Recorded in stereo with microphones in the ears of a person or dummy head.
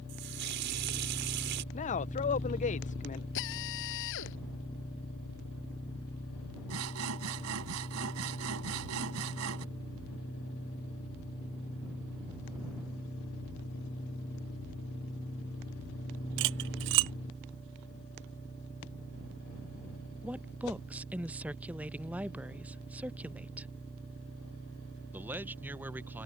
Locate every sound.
0.1 s a running tap: 55° right (ahead or behind)
1.7 s a man speaking: 40° left (ahead or behind)
3.4 s a drill: 70° left (ahead or behind)
6.7 s sawing: 80° right
16.4 s cutlery clinking: 50° right (ahead or behind)
20.2 s a woman speaking: 5° right (ahead or behind)
25.1 s a man speaking: 10° right (ahead or behind)